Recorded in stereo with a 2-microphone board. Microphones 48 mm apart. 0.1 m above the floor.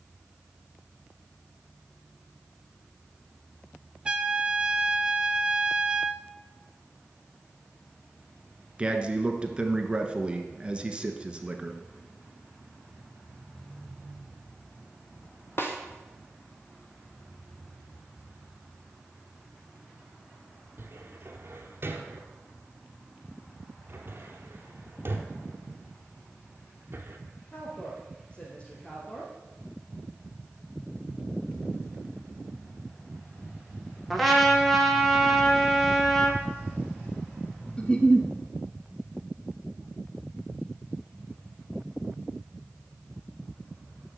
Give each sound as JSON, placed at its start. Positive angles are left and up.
{"t": 4.0, "sound": "a trumpet", "side_deg": -15, "distance_m": 0.8}
{"t": 8.8, "sound": "a man speaking", "side_deg": -20, "distance_m": 1.3}
{"t": 15.6, "sound": "a snare drum", "side_deg": 50, "distance_m": 1.8}
{"t": 20.8, "sound": "a cupboard door", "side_deg": -50, "distance_m": 1.3}
{"t": 27.5, "sound": "a woman speaking", "side_deg": 20, "distance_m": 2.5}
{"t": 34.1, "sound": "a trumpet", "side_deg": 0, "distance_m": 1.5}
{"t": 37.8, "sound": "a giggle", "side_deg": 20, "distance_m": 1.2}